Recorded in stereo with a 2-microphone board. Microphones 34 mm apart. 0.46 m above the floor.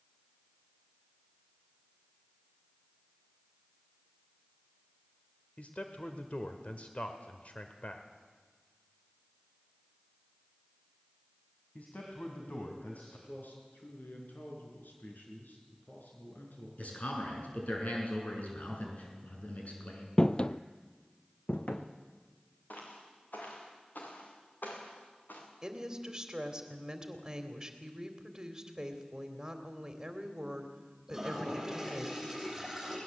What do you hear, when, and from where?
5.6 s a man speaking: 50° left (ahead or behind), 1.4 m
11.8 s a man speaking: 55° left (ahead or behind), 3 m
13.3 s a man speaking: 80° left, 6 m
16.8 s a man speaking: 55° left (ahead or behind), 6 m
20.2 s footsteps: 25° left (ahead or behind), 0.6 m; by 21.9 s 45° left (ahead or behind), 1.7 m
22.7 s footsteps: 65° left (ahead or behind), 6.5 m; by 25.4 s 80° left, 6 m
25.6 s a woman speaking: 20° right (ahead or behind), 2 m
31.1 s a toilet flushing: 10° right (ahead or behind), 8 m